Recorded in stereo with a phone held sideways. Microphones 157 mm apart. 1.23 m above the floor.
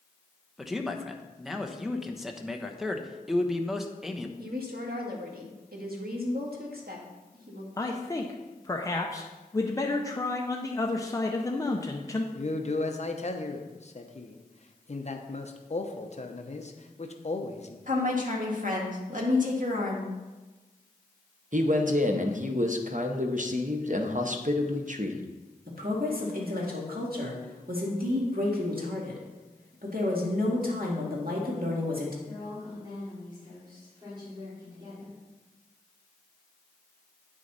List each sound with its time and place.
0.6 s a man speaking: centre (ahead or behind), 1.0 m
4.4 s a woman speaking: 75° right (ahead or behind), 1.8 m
7.8 s a man speaking: 20° left (ahead or behind), 0.7 m
12.3 s a man speaking: 45° left (ahead or behind), 0.9 m
17.9 s a woman speaking: 55° right (ahead or behind), 1.9 m
21.5 s a man speaking: 55° right (ahead or behind), 0.9 m
25.7 s a woman speaking: 70° right (ahead or behind), 2 m
32.2 s a woman speaking: 30° right (ahead or behind), 3.5 m